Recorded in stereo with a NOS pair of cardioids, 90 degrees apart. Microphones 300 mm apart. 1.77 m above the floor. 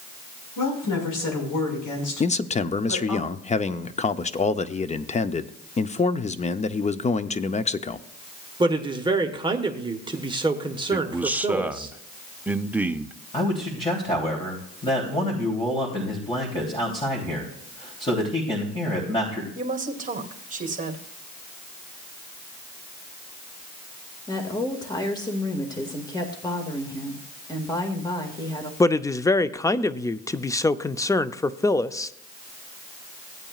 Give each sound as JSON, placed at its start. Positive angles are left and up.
{"t": 0.6, "sound": "a woman speaking", "azimuth_deg": 70, "distance_m": 5.5}
{"t": 2.2, "sound": "a man speaking", "azimuth_deg": 20, "distance_m": 0.7}
{"t": 8.6, "sound": "a woman speaking", "azimuth_deg": -15, "distance_m": 1.3}
{"t": 10.9, "sound": "a man speaking", "azimuth_deg": -5, "distance_m": 0.7}
{"t": 13.3, "sound": "a man speaking", "azimuth_deg": 15, "distance_m": 3.5}
{"t": 19.6, "sound": "a woman speaking", "azimuth_deg": -25, "distance_m": 2.5}
{"t": 24.3, "sound": "a woman speaking", "azimuth_deg": 15, "distance_m": 2.0}
{"t": 28.8, "sound": "a woman speaking", "azimuth_deg": 10, "distance_m": 0.6}